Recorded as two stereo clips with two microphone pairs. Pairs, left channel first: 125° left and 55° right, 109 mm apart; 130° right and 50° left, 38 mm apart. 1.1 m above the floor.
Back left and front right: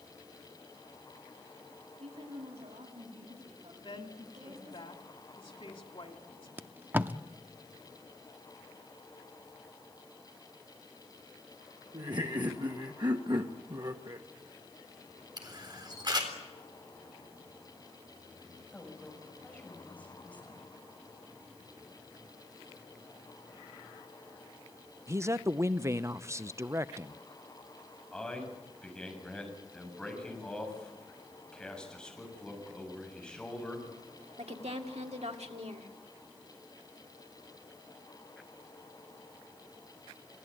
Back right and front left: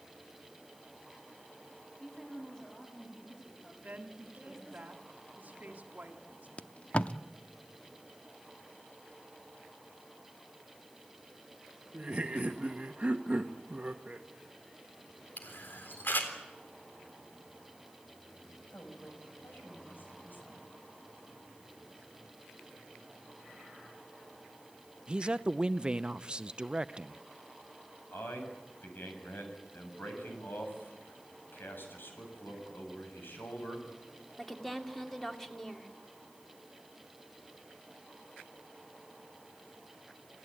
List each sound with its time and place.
2.0 s a woman speaking: 55° right, 7.5 m; by 4.8 s 50° right, 6.5 m
3.8 s a woman speaking: 95° left, 2.5 m
6.6 s tape being pulled: 120° right, 0.7 m
11.9 s laughter: 10° right, 1.1 m
15.4 s a camera shutter: 105° right, 3.5 m
18.7 s a woman speaking: 155° right, 6 m
25.1 s a man speaking: 5° right, 0.6 m
28.1 s a man speaking: 150° right, 7 m
34.4 s a woman speaking: 50° right, 2.5 m